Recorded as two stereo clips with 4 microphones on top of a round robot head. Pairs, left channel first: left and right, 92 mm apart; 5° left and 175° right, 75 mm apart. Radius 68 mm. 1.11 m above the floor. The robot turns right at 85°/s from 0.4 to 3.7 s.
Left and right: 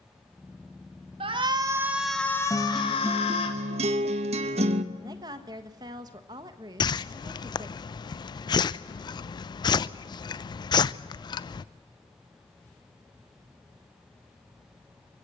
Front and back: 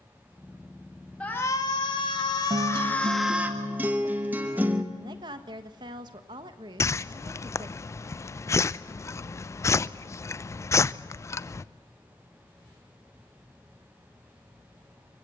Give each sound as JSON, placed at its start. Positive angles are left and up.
{"t": 1.2, "sound": "a shout", "azimuth_deg": -75, "distance_m": 2.0}
{"t": 2.5, "sound": "a guitar", "azimuth_deg": 155, "distance_m": 0.9}
{"t": 4.9, "sound": "a woman speaking", "azimuth_deg": -140, "distance_m": 1.2}
{"t": 6.8, "sound": "a whoosh", "azimuth_deg": 55, "distance_m": 0.6}